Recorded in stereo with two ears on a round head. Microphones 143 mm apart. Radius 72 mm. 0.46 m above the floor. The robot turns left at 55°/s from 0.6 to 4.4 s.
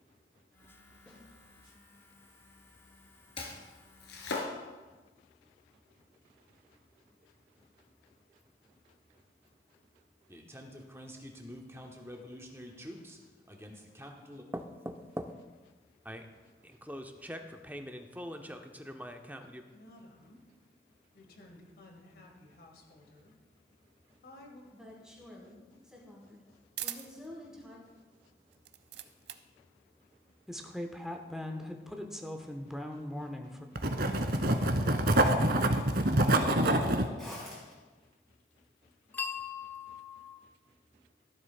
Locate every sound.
1.1 s a snare drum: 5° left (ahead or behind), 5.5 m; by 1.2 s 15° left (ahead or behind), 5.5 m
3.4 s chopping: 35° left (ahead or behind), 2 m; by 4.5 s 85° left, 2 m
10.3 s a man speaking: 15° right (ahead or behind), 1.2 m
14.5 s knocking: 15° right (ahead or behind), 0.5 m
16.1 s a man speaking: 10° right (ahead or behind), 0.7 m
19.7 s a woman speaking: 65° left (ahead or behind), 2 m
24.7 s a woman speaking: 5° right (ahead or behind), 3.5 m
26.8 s a camera shutter: 75° right (ahead or behind), 0.6 m
30.5 s a woman speaking: centre (ahead or behind), 0.8 m
33.8 s writing: 65° right (ahead or behind), 0.9 m
37.2 s a zipper: 5° left (ahead or behind), 4.5 m
39.1 s a bell: 15° left (ahead or behind), 0.5 m